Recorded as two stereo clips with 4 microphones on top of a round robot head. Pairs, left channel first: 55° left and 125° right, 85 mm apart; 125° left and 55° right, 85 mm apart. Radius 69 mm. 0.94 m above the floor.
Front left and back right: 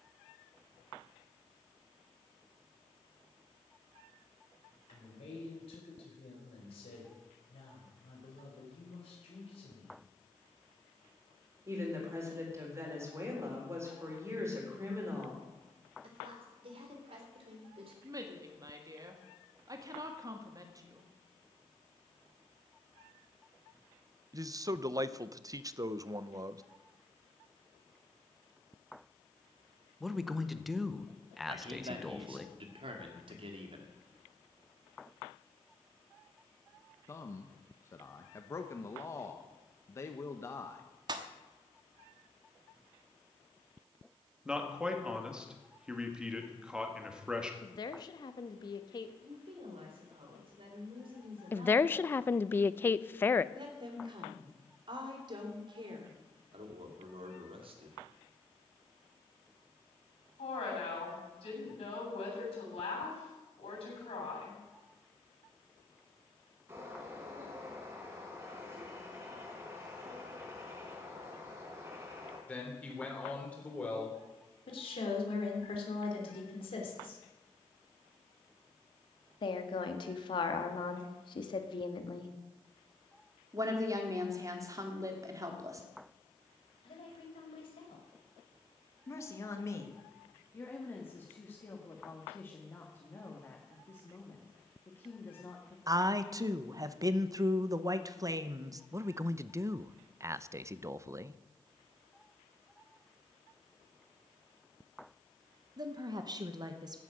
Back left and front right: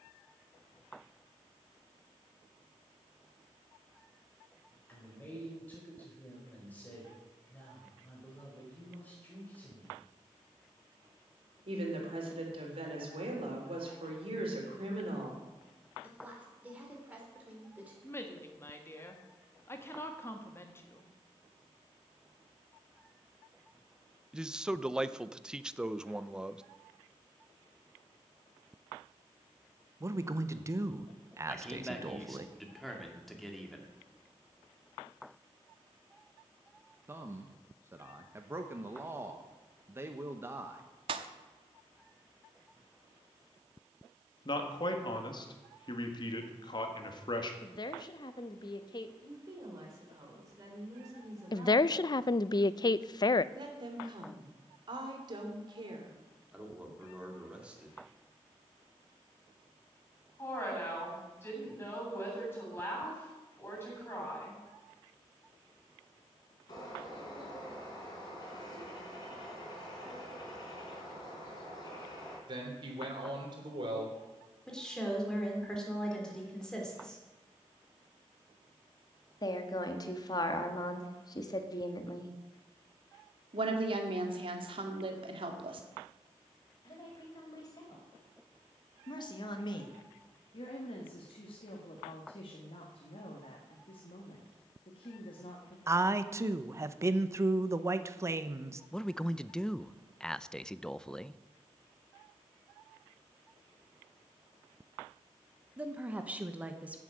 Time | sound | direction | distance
4.9 | a man speaking | 55° left | 4.5 m
11.7 | a woman speaking | 65° right | 4 m
16.0 | a woman speaking | 130° right | 4 m
18.0 | a woman speaking | 175° right | 1.8 m
24.3 | a man speaking | 135° right | 0.6 m
30.0 | a man speaking | 40° right | 1.0 m
31.5 | a man speaking | 145° right | 2 m
37.1 | a man speaking | 5° left | 1.0 m
41.1 | a pop | 85° right | 0.7 m
44.5 | a man speaking | 155° left | 1.8 m
47.6 | a woman speaking | 90° left | 1.2 m
49.2 | a woman speaking | 105° right | 4.5 m
51.5 | a woman speaking | 115° left | 0.5 m
53.5 | a woman speaking | 90° right | 3 m
56.5 | a man speaking | 130° right | 2.5 m
60.4 | a woman speaking | 60° left | 8.5 m
66.7 | a bird | 175° left | 3.5 m
72.5 | a man speaking | 20° right | 3.5 m
74.7 | a woman speaking | 45° left | 3.5 m
79.4 | a woman speaking | 85° left | 1.6 m
83.5 | a woman speaking | 75° right | 2 m
86.8 | a woman speaking | 75° left | 4.5 m
89.1 | a man speaking | 105° left | 1.7 m
90.5 | a woman speaking | 115° left | 1.7 m
95.9 | a man speaking | 100° right | 0.9 m
98.9 | a man speaking | 160° right | 0.5 m
105.8 | a woman speaking | 125° right | 1.1 m